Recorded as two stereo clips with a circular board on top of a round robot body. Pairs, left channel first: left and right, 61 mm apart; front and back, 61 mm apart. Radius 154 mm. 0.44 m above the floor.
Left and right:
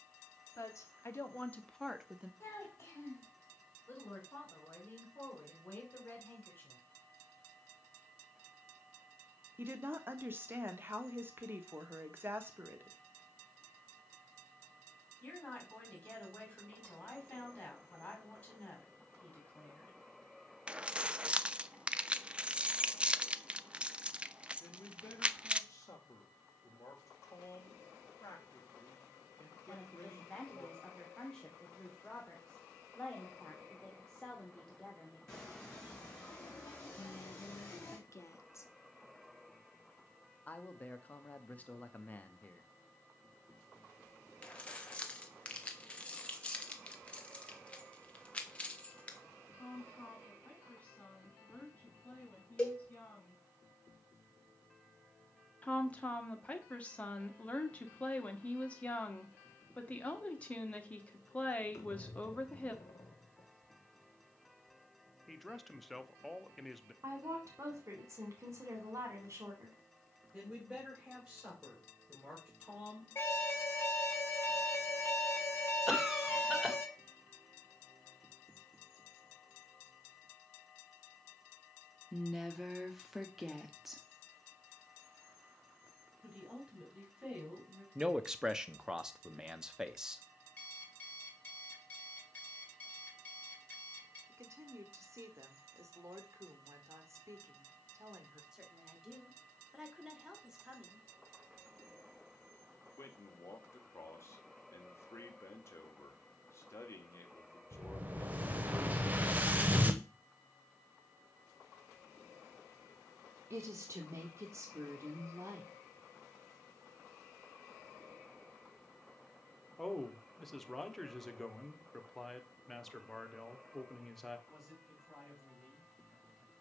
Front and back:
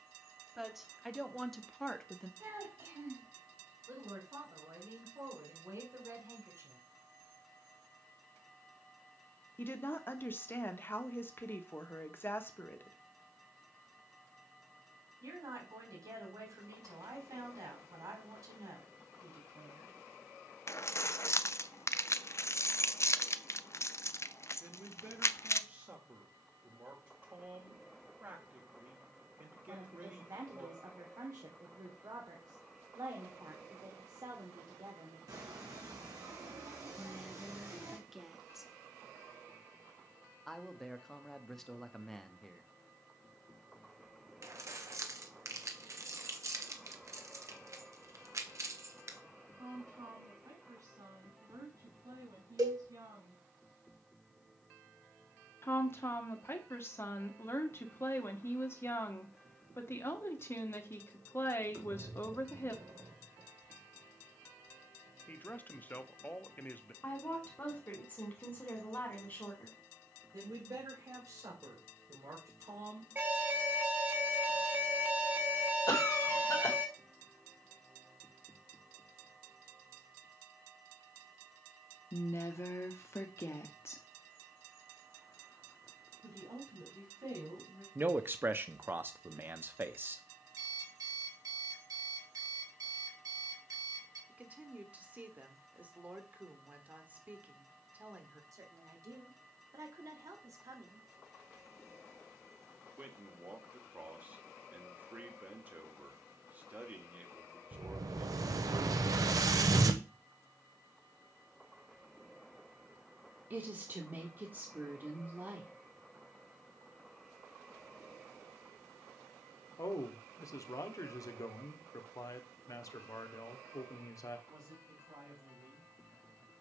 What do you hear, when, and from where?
0.6 s a woman speaking: 95° left, 2 m; by 2.3 s 60° right, 1.3 m
2.4 s a child speaking: 135° left, 2.5 m
3.9 s a woman speaking: 145° left, 3.5 m
9.6 s a woman speaking: 45° right, 1.2 m
15.2 s a woman speaking: 160° left, 5 m
20.7 s keys jangling: 25° right, 0.6 m
24.6 s a man speaking: 135° left, 1.8 m
29.7 s a woman speaking: 165° left, 1.7 m
35.3 s footsteps: 170° left, 2.5 m; by 38.0 s 140° left, 3 m
37.0 s a woman speaking: 95° left, 1.6 m
40.5 s a man speaking: 80° left, 1.1 m
44.4 s keys jangling: 155° left, 1.4 m
49.6 s a woman speaking: 155° left, 4.5 m
52.6 s a cowbell: 165° left, 1.8 m
55.6 s a woman speaking: 30° left, 1.5 m
61.7 s a squeak: 140° left, 0.7 m
65.3 s a man speaking: straight ahead, 1.0 m
67.0 s a woman speaking: 55° right, 2 m
70.3 s a man speaking: 175° right, 3.5 m
73.2 s an alarm: 130° left, 1.8 m
75.9 s a cough: 5° right, 2.5 m
82.1 s a woman speaking: 5° right, 0.9 m
86.2 s a woman speaking: 170° right, 4 m
88.0 s a man speaking: 165° right, 0.8 m
90.6 s an alarm clock: 160° left, 4.5 m
94.3 s a woman speaking: 120° right, 1.4 m
98.5 s a woman speaking: 170° right, 2.5 m
103.0 s a man speaking: 125° left, 1.7 m
107.7 s an explosion: 155° right, 0.7 m
113.5 s a woman speaking: 135° right, 1.5 m
119.8 s a man speaking: 5° left, 1.4 m
124.5 s a man speaking: straight behind, 4 m